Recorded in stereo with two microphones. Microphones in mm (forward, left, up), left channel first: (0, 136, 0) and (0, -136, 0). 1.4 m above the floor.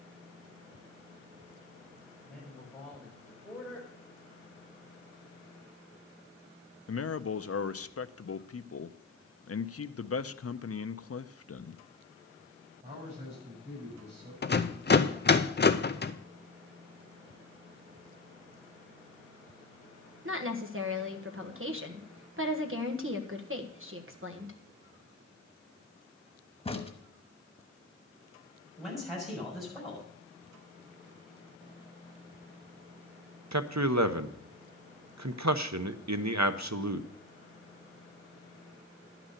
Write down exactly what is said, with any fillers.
The Marrables are a respectable people and keep the best company in Clifton. Ours has completed this. Not necessarily for publication, but as a guarantee of good faith, she explained. Whence has he all this wealth? Chapter eleven. Concussion in the Absolute.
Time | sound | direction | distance
2.2 | a man speaking | 5° left (ahead or behind) | 5.5 m
6.9 | a man speaking | 60° left (ahead or behind) | 0.6 m
12.8 | a man speaking | 25° right (ahead or behind) | 7.5 m
14.4 | a rattle | 40° left (ahead or behind) | 0.6 m
20.2 | a woman speaking | 50° right (ahead or behind) | 1.4 m
26.6 | a crack | 20° left (ahead or behind) | 1.0 m
28.8 | a man speaking | centre (ahead or behind) | 6.5 m
33.5 | a man speaking | 80° right | 0.7 m